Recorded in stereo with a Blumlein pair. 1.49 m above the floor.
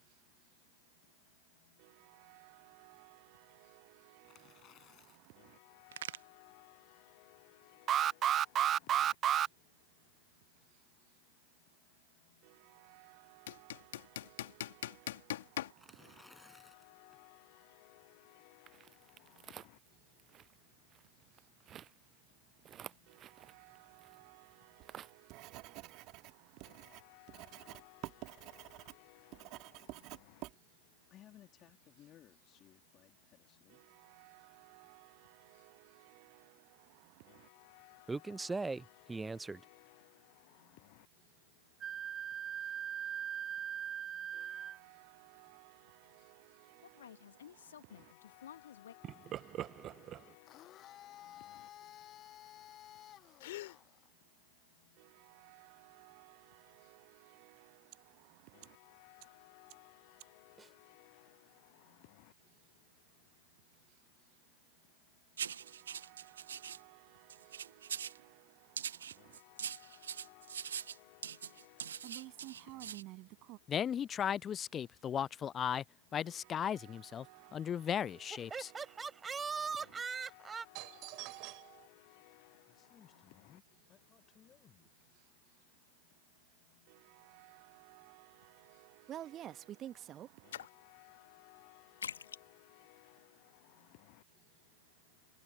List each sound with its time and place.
4.2 s tearing paper: 35° left
5.9 s a crack: 60° right
7.9 s an alarm: 30° right
13.5 s hammering: 60° left
15.8 s tearing paper: straight ahead
18.7 s footsteps: 30° right
24.8 s writing: 40° right
31.1 s a man speaking: 30° left
38.1 s a man speaking: 10° right
41.8 s a flute: 25° right
46.8 s a woman speaking: 65° left
49.0 s laughter: 30° right
50.5 s a blender: 30° left
53.4 s a gasp: 55° left
57.9 s ticking: 45° right
60.6 s a snare drum: 10° right
65.4 s writing: 65° right
72.0 s a woman speaking: 40° right
73.7 s a man speaking: 25° left
78.3 s laughter: 15° right
80.8 s a doorbell: 40° right
82.7 s a man speaking: 25° left
89.1 s a woman speaking: 30° right
90.5 s a splash: 60° left
92.0 s a splash: 70° left